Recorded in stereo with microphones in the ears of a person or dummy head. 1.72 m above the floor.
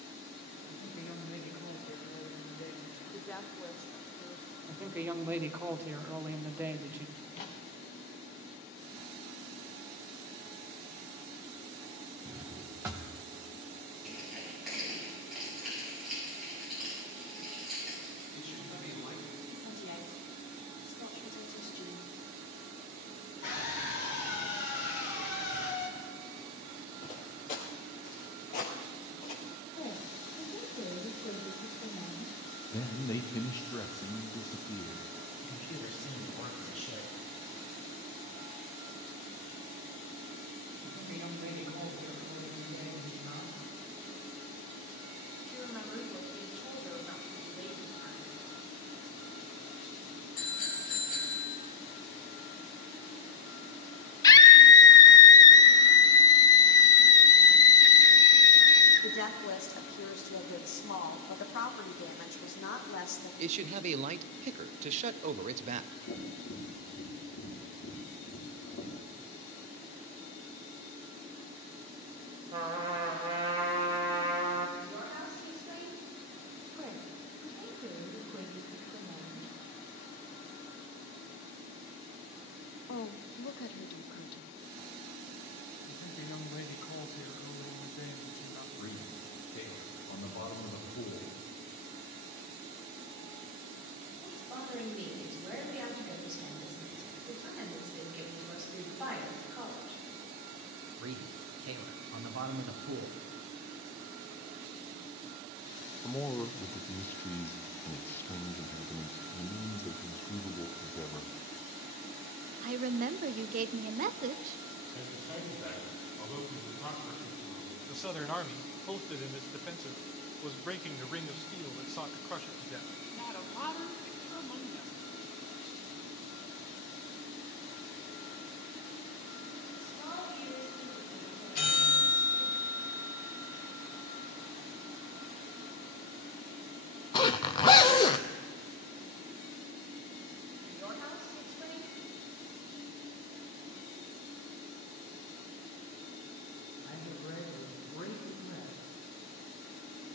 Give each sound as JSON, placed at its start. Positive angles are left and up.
{"t": 0.6, "sound": "a woman speaking", "side_deg": 80, "distance_m": 2.5}
{"t": 3.1, "sound": "a woman speaking", "side_deg": 5, "distance_m": 0.8}
{"t": 4.6, "sound": "a woman speaking", "side_deg": -10, "distance_m": 1.3}
{"t": 7.2, "sound": "a microwave", "side_deg": 30, "distance_m": 1.0}
{"t": 12.2, "sound": "a drawer", "side_deg": -10, "distance_m": 0.9}
{"t": 14.1, "sound": "crushing", "side_deg": -5, "distance_m": 9.0}
{"t": 18.3, "sound": "a man speaking", "side_deg": 40, "distance_m": 9.0}
{"t": 19.6, "sound": "a woman speaking", "side_deg": 60, "distance_m": 4.0}
{"t": 23.4, "sound": "a scream", "side_deg": 65, "distance_m": 6.5}
{"t": 27.0, "sound": "footsteps", "side_deg": 50, "distance_m": 3.0}
{"t": 29.7, "sound": "a woman speaking", "side_deg": 35, "distance_m": 3.5}
{"t": 32.7, "sound": "a man speaking", "side_deg": 15, "distance_m": 0.7}
{"t": 35.4, "sound": "a man speaking", "side_deg": 40, "distance_m": 5.5}
{"t": 40.8, "sound": "a woman speaking", "side_deg": -55, "distance_m": 8.0}
{"t": 45.5, "sound": "a woman speaking", "side_deg": 0, "distance_m": 3.5}
{"t": 50.4, "sound": "a bicycle bell", "side_deg": 40, "distance_m": 6.5}
{"t": 54.2, "sound": "a scream", "side_deg": 25, "distance_m": 0.8}
{"t": 59.0, "sound": "a woman speaking", "side_deg": 65, "distance_m": 1.7}
{"t": 63.4, "sound": "a man speaking", "side_deg": -40, "distance_m": 0.5}
{"t": 66.1, "sound": "tapping", "side_deg": 80, "distance_m": 4.0}
{"t": 72.5, "sound": "a trumpet", "side_deg": -20, "distance_m": 1.8}
{"t": 74.8, "sound": "a woman speaking", "side_deg": -20, "distance_m": 8.5}
{"t": 76.8, "sound": "a woman speaking", "side_deg": -15, "distance_m": 2.5}
{"t": 82.9, "sound": "a woman speaking", "side_deg": 70, "distance_m": 0.7}
{"t": 85.8, "sound": "a woman speaking", "side_deg": 75, "distance_m": 1.3}
{"t": 88.8, "sound": "a man speaking", "side_deg": 80, "distance_m": 1.9}
{"t": 94.2, "sound": "a woman speaking", "side_deg": -5, "distance_m": 9.5}
{"t": 101.0, "sound": "a man speaking", "side_deg": -85, "distance_m": 1.0}
{"t": 106.0, "sound": "a man speaking", "side_deg": 15, "distance_m": 0.6}
{"t": 112.6, "sound": "a woman speaking", "side_deg": -45, "distance_m": 0.5}
{"t": 114.9, "sound": "a man speaking", "side_deg": 5, "distance_m": 6.5}
{"t": 117.9, "sound": "a man speaking", "side_deg": 0, "distance_m": 0.7}
{"t": 123.1, "sound": "a woman speaking", "side_deg": 15, "distance_m": 1.6}
{"t": 129.8, "sound": "a woman speaking", "side_deg": 15, "distance_m": 8.0}
{"t": 131.6, "sound": "a bell", "side_deg": 55, "distance_m": 4.0}
{"t": 137.1, "sound": "a zipper", "side_deg": 30, "distance_m": 0.6}
{"t": 140.7, "sound": "a woman speaking", "side_deg": -5, "distance_m": 3.5}
{"t": 146.8, "sound": "a man speaking", "side_deg": 85, "distance_m": 2.5}